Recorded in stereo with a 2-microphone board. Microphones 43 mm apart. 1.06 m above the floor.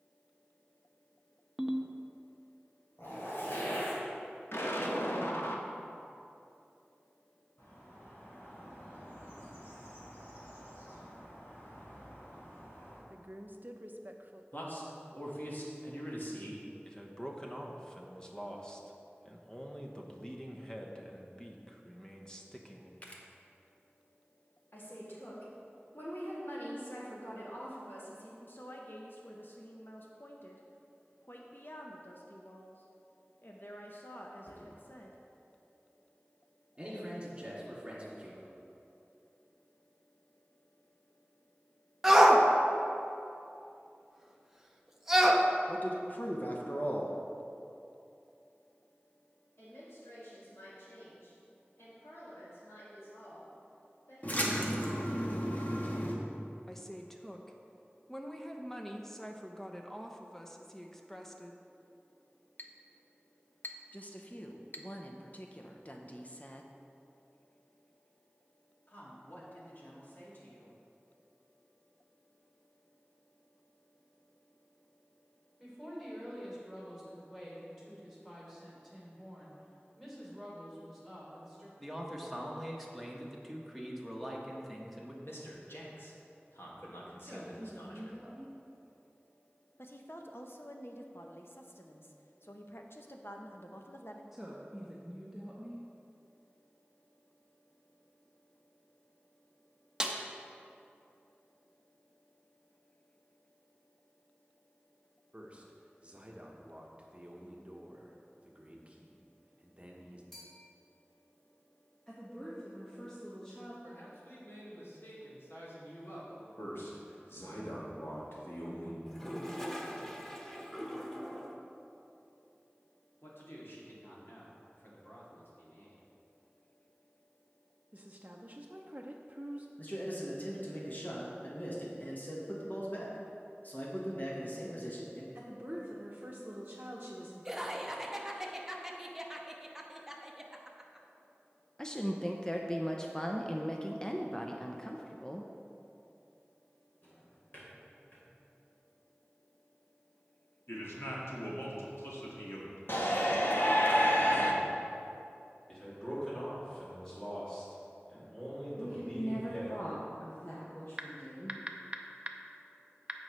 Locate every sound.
1.6 s a ringtone: 10° right (ahead or behind), 0.6 m
3.0 s a zipper: 60° left (ahead or behind), 2.5 m
4.5 s an explosion: 65° left (ahead or behind), 0.8 m
7.6 s a bird: 85° left, 3 m
13.1 s a woman speaking: 45° right (ahead or behind), 0.6 m
14.5 s a man speaking: 45° left (ahead or behind), 1.6 m
16.9 s a man speaking: 20° left (ahead or behind), 0.9 m
23.0 s a camera shutter: 35° left (ahead or behind), 0.9 m
24.7 s a woman speaking: 60° left (ahead or behind), 2.5 m
28.4 s a woman speaking: 55° left (ahead or behind), 0.7 m
34.5 s a thud: 65° left (ahead or behind), 1.2 m
36.8 s a man speaking: 25° right (ahead or behind), 2.5 m
42.0 s a shout: 10° right (ahead or behind), 0.7 m
45.7 s a man speaking: 45° left (ahead or behind), 1.1 m
49.6 s a woman speaking: 80° left, 3 m
54.2 s a splash: 40° left (ahead or behind), 1.1 m
56.7 s a woman speaking: 10° left (ahead or behind), 0.8 m
62.6 s a clink: 45° left (ahead or behind), 0.6 m
63.9 s a woman speaking: 35° left (ahead or behind), 0.7 m
68.9 s a woman speaking: 45° left (ahead or behind), 2 m
75.6 s a woman speaking: 5° left (ahead or behind), 3.5 m
81.8 s a man speaking: centre (ahead or behind), 1.3 m
85.2 s a man speaking: 65° left (ahead or behind), 1.8 m
87.2 s a woman speaking: 20° right (ahead or behind), 3 m
89.8 s a woman speaking: 65° left (ahead or behind), 0.8 m
94.3 s a woman speaking: 10° right (ahead or behind), 0.9 m
100.0 s a snare drum: 15° right (ahead or behind), 0.8 m
105.3 s a man speaking: 30° right (ahead or behind), 1.1 m
110.3 s a bell: centre (ahead or behind), 3 m
112.1 s a woman speaking: 15° left (ahead or behind), 1.6 m
113.8 s a man speaking: 80° left, 3 m
116.6 s a man speaking: 70° left (ahead or behind), 1.8 m
119.1 s a toilet flushing: 5° left (ahead or behind), 0.9 m
123.2 s a man speaking: 60° left (ahead or behind), 2 m
127.9 s a woman speaking: 35° right (ahead or behind), 0.6 m
129.8 s a man speaking: 45° left (ahead or behind), 1.4 m
135.3 s a woman speaking: 40° right (ahead or behind), 0.9 m
137.4 s laughter: 10° right (ahead or behind), 0.9 m
141.8 s a woman speaking: 15° left (ahead or behind), 0.6 m
147.0 s a drawer: 45° left (ahead or behind), 2.5 m
150.7 s a man speaking: 85° left, 1.9 m
152.9 s a shout: 55° left (ahead or behind), 1.3 m
155.7 s a man speaking: 20° left (ahead or behind), 2.5 m
158.8 s a woman speaking: 65° left (ahead or behind), 1.1 m
161.0 s typing on a keyboard: 25° right (ahead or behind), 0.5 m